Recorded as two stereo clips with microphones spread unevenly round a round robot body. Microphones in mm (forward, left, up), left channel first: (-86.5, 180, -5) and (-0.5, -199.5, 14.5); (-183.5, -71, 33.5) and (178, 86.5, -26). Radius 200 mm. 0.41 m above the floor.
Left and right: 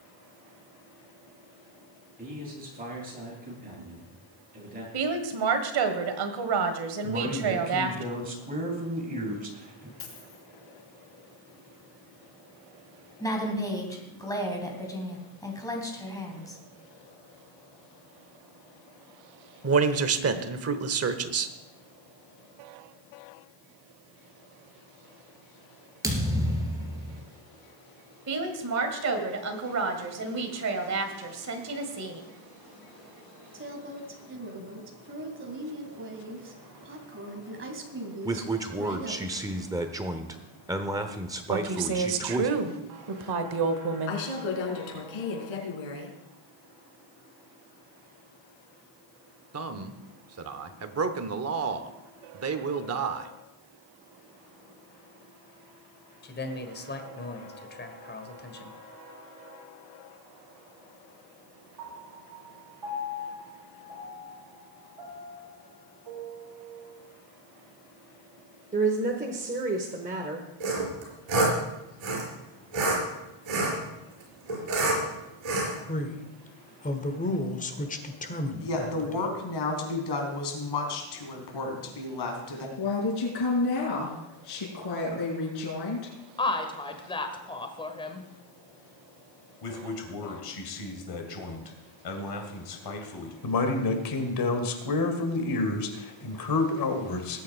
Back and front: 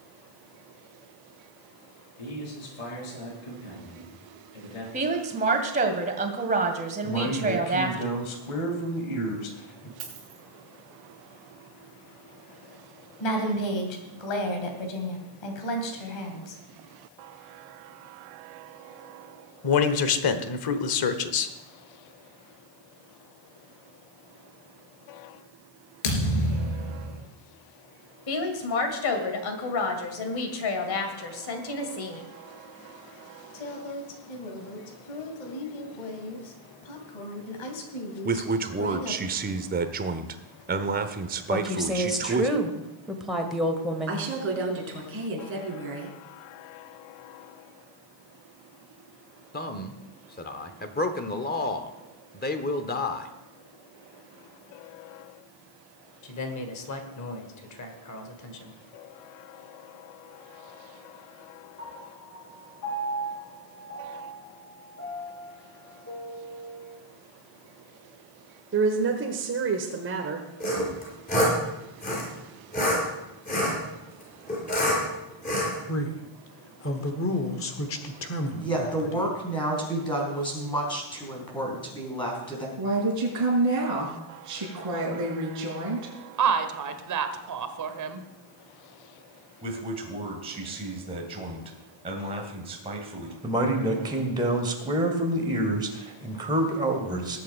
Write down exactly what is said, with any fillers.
He is his fireside companion. Evidently. Felix marched over to Uncle Roger's, and we trailed after. Down square from the ears. Madam Page glared at Virginia and clenched her hands. Mornings are spent in fruitless searches. Felix marched over to Uncle Roger's, and we trailed after, scenting a scene. Tailboats and rowboats furrowed the leafy waves, popcorn and ice cream. With which word she seized that joint, and laughing spitefully, what you say she is twi- true, replied the old woman. I shall go down to Torquay in February. Some, said I, have broken the law. They will die. She then made a slight noise to attract Carl's attention. There is nothing serious the matter. Three of the rules which determine. Yet the work now to be done was much too important to be left to them. Why did you come now? She quietly rejoined. I tied that off for him. With which word she seized that joint, and laughing spitefully. The mighty neck came down square from the ears and curved outwards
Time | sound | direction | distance
2.2 | a man speaking | 145° right | 8 m
4.9 | a woman speaking | 45° right | 1.8 m
7.0 | a man speaking | 145° right | 3.5 m
10.0 | a dropped coin | 40° left | 3 m
13.2 | a woman speaking | 175° right | 3.5 m
19.6 | a man speaking | 125° right | 1.2 m
26.0 | a thud | 160° right | 3 m
28.3 | a woman speaking | 125° right | 2.5 m
33.5 | a woman speaking | 135° right | 2.5 m
38.2 | a man speaking | straight ahead | 0.9 m
41.5 | a woman speaking | 60° right | 1.4 m
44.1 | a woman speaking | 85° left | 4 m
49.5 | a man speaking | 90° right | 1.0 m
56.2 | a man speaking | 160° left | 1.7 m
61.8 | a piano | 100° right | 7.5 m
68.7 | a woman speaking | 10° right | 1.2 m
70.6 | sawing | 85° right | 5.5 m
75.9 | a man speaking | 155° left | 1.5 m
78.6 | a woman speaking | 120° left | 4 m
82.8 | a woman speaking | 70° left | 5.5 m
86.4 | a woman speaking | 30° left | 1.3 m
89.6 | a man speaking | 95° left | 2.5 m
93.4 | a man speaking | 95° left | 2 m